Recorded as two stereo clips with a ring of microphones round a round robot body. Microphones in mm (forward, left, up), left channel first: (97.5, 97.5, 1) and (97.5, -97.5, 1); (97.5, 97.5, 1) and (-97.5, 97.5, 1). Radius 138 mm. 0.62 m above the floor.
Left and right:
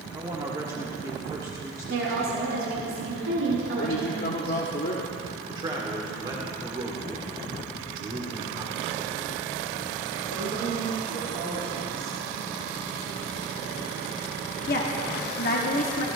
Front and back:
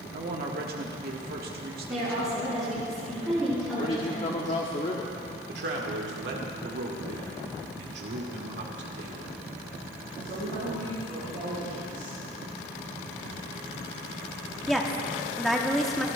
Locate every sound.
0.1 s a woman speaking: 160° right, 1.6 m
1.9 s a woman speaking: 90° right, 6 m
3.8 s a man speaking: 55° left, 1.2 m
5.5 s a man speaking: 160° right, 1.9 m
10.2 s a woman speaking: 125° right, 6 m
14.7 s a woman speaking: 90° left, 1.1 m